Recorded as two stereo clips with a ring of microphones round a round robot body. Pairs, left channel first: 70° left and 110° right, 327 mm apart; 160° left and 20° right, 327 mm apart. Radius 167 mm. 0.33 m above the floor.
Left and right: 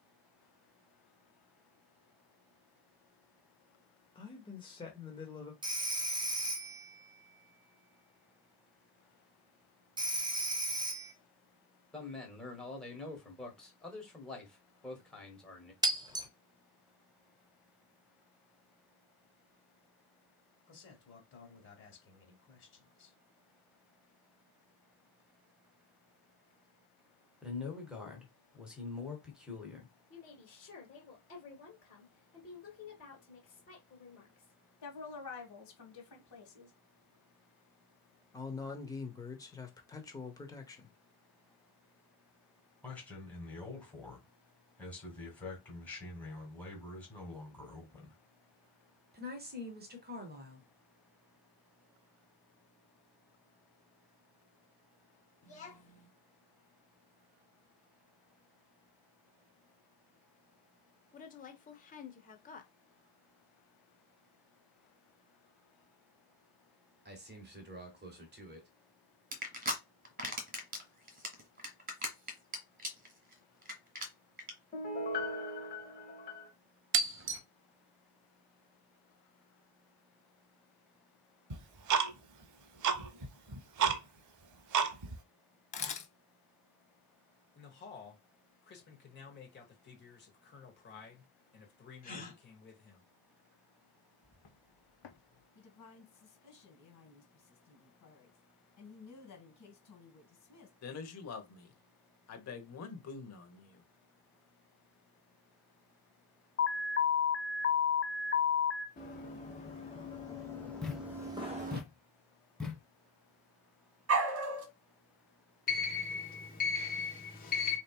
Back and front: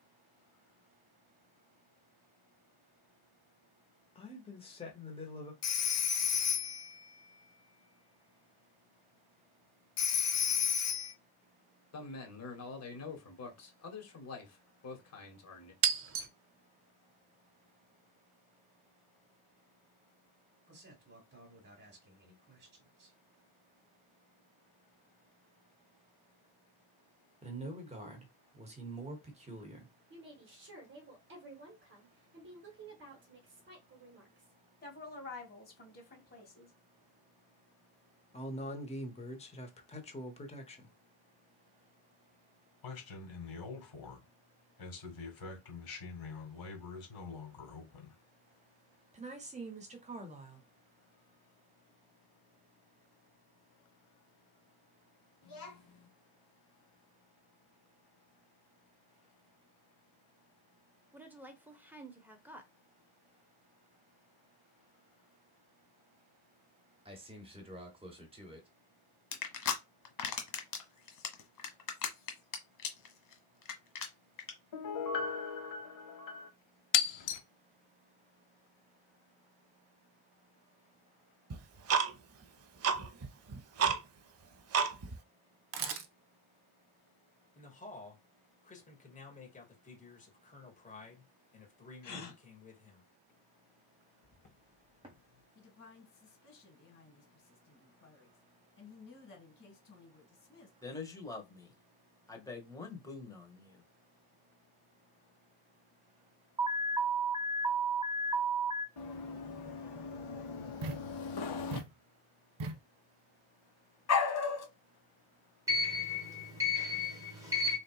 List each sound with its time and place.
4.2 s a man speaking: 115° left, 1.1 m
5.6 s a phone ringing: 175° left, 0.9 m
11.9 s a man speaking: 155° left, 1.6 m
15.8 s breaking glass: 40° right, 0.8 m
20.7 s a man speaking: 25° left, 1.6 m
27.4 s a man speaking: 30° right, 1.3 m
30.1 s a woman speaking: 15° left, 1.9 m
34.8 s a woman speaking: 100° left, 2 m
38.3 s a man speaking: 130° left, 0.9 m
42.8 s a man speaking: 155° left, 2.5 m
49.1 s a woman speaking: 75° right, 1.2 m
55.4 s a child speaking: 140° left, 1.9 m
61.1 s a woman speaking: 55° left, 0.9 m
67.0 s a man speaking: 85° right, 1.3 m
69.3 s crushing: 175° right, 1.3 m
74.7 s a piano: 130° left, 0.9 m
76.9 s breaking glass: 165° right, 0.7 m
81.5 s ticking: 70° right, 0.6 m
85.7 s a camera shutter: straight ahead, 0.9 m
87.5 s a man speaking: 105° left, 1.8 m
92.0 s a gasp: 135° left, 2.5 m
94.2 s footsteps: 100° left, 1.7 m; by 95.5 s 25° left, 1.3 m
95.5 s a woman speaking: 100° left, 3 m
100.8 s a man speaking: 80° left, 1.1 m
106.6 s an alarm: 45° left, 0.6 m
109.0 s running footsteps: 135° left, 1.9 m; by 111.8 s 170° right, 0.7 m
110.8 s a thud: 20° right, 0.7 m
114.1 s a dog barking: 160° right, 1.1 m
115.7 s a sliding door: 45° left, 1.5 m